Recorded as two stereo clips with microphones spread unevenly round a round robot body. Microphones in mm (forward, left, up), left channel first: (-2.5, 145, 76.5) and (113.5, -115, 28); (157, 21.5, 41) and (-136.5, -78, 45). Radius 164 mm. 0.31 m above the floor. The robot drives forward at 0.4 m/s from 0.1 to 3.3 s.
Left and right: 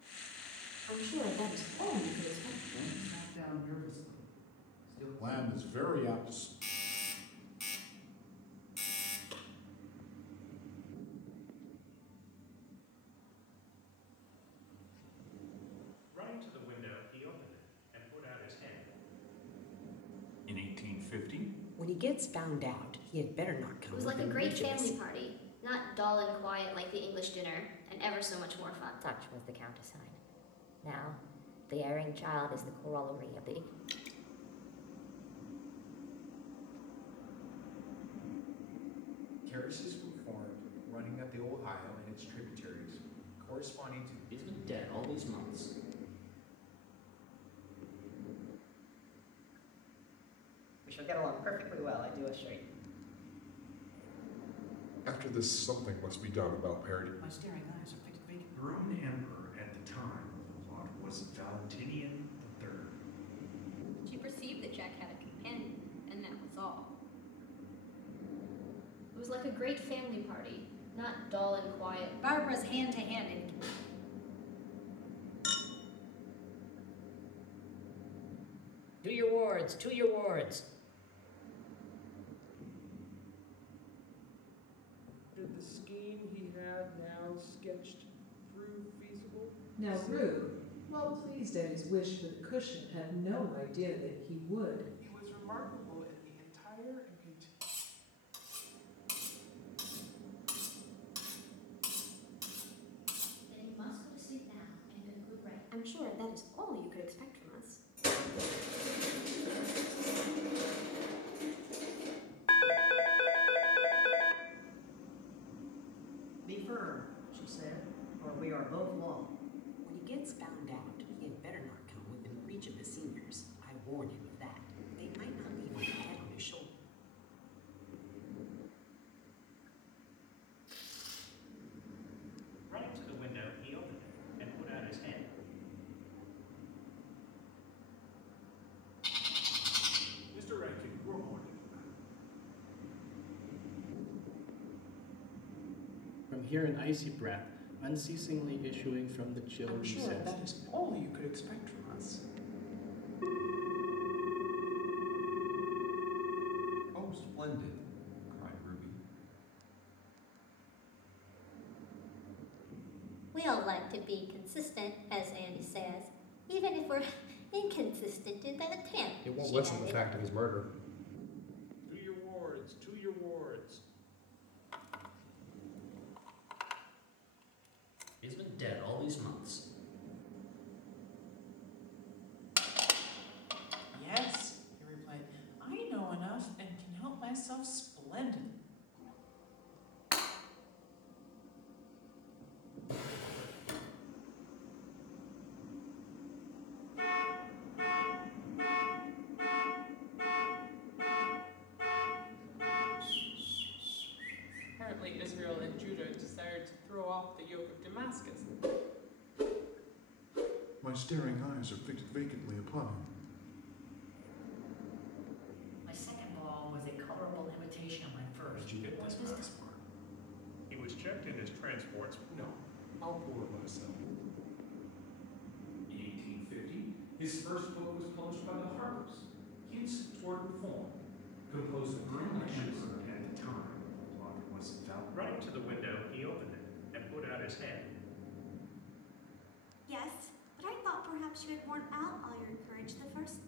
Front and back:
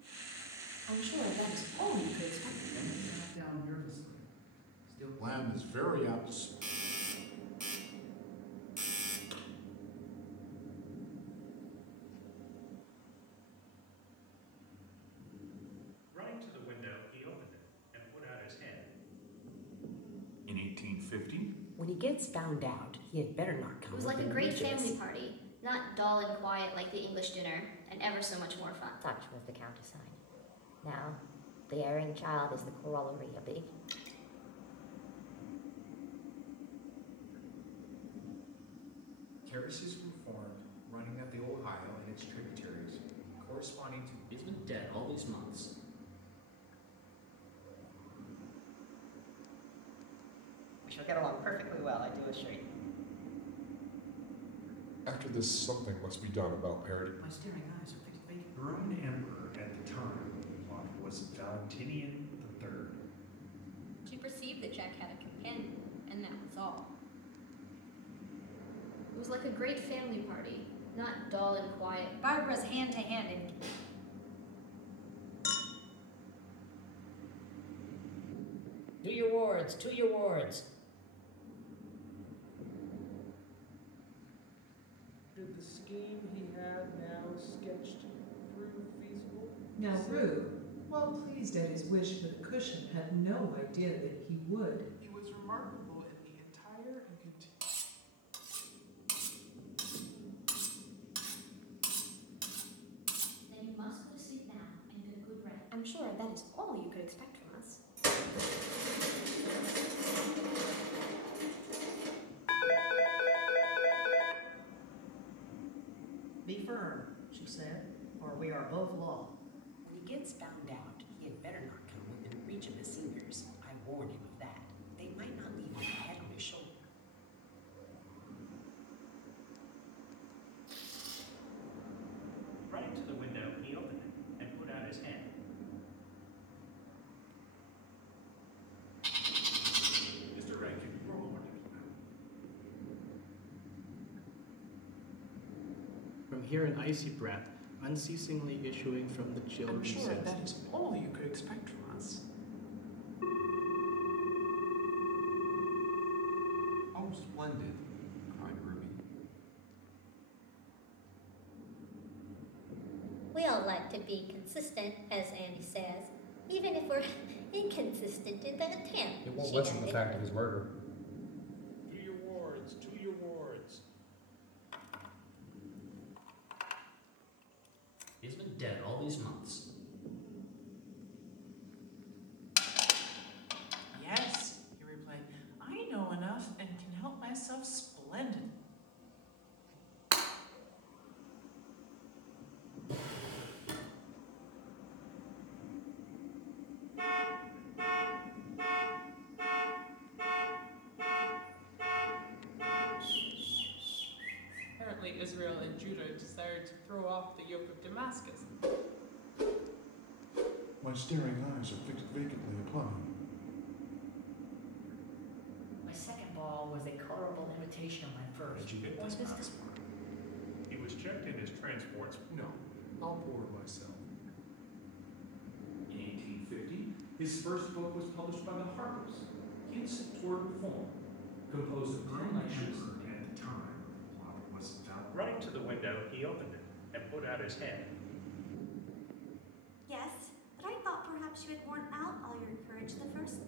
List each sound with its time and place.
0.9 s a woman speaking: 110° right, 2.5 m; by 2.6 s 130° right, 2.5 m
2.7 s a man speaking: straight behind, 5 m
5.2 s a man speaking: 170° right, 1.7 m
6.6 s a doorbell: 135° right, 1.5 m
9.3 s a clap: 130° right, 3 m
16.1 s a man speaking: 175° right, 5 m
20.5 s a man speaking: 150° right, 1.5 m
21.8 s a woman speaking: 95° left, 0.9 m
23.9 s a woman speaking: 150° left, 1.3 m
29.0 s a woman speaking: 95° left, 0.9 m
33.9 s dripping: 85° left, 0.8 m
39.5 s a man speaking: 155° right, 2.5 m
44.3 s a man speaking: 130° right, 3 m
50.9 s a man speaking: 135° right, 1.4 m
55.1 s a man speaking: 165° left, 1.3 m
57.2 s a man speaking: 140° left, 2.5 m
58.5 s a man speaking: 135° left, 3.5 m
64.1 s a woman speaking: 145° right, 1.8 m
69.2 s a woman speaking: 125° right, 2.5 m
72.2 s a woman speaking: 135° right, 1.5 m
73.6 s a snare drum: 150° left, 1.1 m
75.4 s a clink: 90° left, 1.0 m
79.0 s a man speaking: 70° left, 0.9 m
85.4 s a woman speaking: 70° left, 1.4 m
89.8 s a woman speaking: 130° right, 3.5 m
95.0 s a woman speaking: 160° right, 2.5 m
97.6 s cutlery clinking: 140° right, 1.3 m
103.5 s a woman speaking: 170° right, 3 m
105.7 s a woman speaking: 115° right, 0.9 m
108.0 s keys jangling: 140° right, 2.5 m
112.5 s a phone ringing: 35° left, 0.7 m
116.5 s a man speaking: 145° right, 2.5 m
119.8 s a woman speaking: 150° right, 1.5 m
125.7 s a guitar: 160° right, 3.5 m
130.7 s tearing paper: 145° right, 4 m
132.7 s a man speaking: 160° left, 2.5 m
139.0 s a bird: 165° right, 1.9 m
140.3 s a man speaking: straight behind, 5 m
146.3 s a man speaking: 95° right, 1.0 m
149.7 s a woman speaking: 170° right, 1.6 m
153.2 s a ringtone: straight ahead, 0.7 m
156.9 s a man speaking: 170° right, 1.9 m
163.3 s a woman speaking: 155° right, 1.1 m
169.2 s a man speaking: 75° left, 1.1 m
171.9 s a man speaking: 165° right, 1.0 m
174.7 s a running tap: 5° left, 0.7 m
178.2 s a man speaking: 125° left, 2.5 m
182.6 s crushing: 10° left, 0.5 m
183.9 s a woman speaking: 170° right, 2 m
190.1 s breaking glass: 150° right, 1.6 m
192.9 s a drawer: 150° left, 2 m
197.0 s an alarm: 145° left, 2.5 m
203.0 s a bird: 170° left, 2.5 m
204.8 s a woman speaking: 150° right, 1.8 m
208.6 s a whoosh: 145° right, 3.5 m
210.8 s a man speaking: 145° left, 1.0 m
215.8 s a man speaking: 160° left, 4 m
218.4 s a man speaking: straight behind, 2.5 m
220.7 s a man speaking: 145° left, 1.7 m
222.3 s a man speaking: 125° right, 2 m
225.9 s a man speaking: 165° left, 4.5 m
232.1 s a man speaking: straight behind, 3 m
235.1 s a man speaking: 170° left, 4.5 m
239.9 s a woman speaking: 120° left, 1.7 m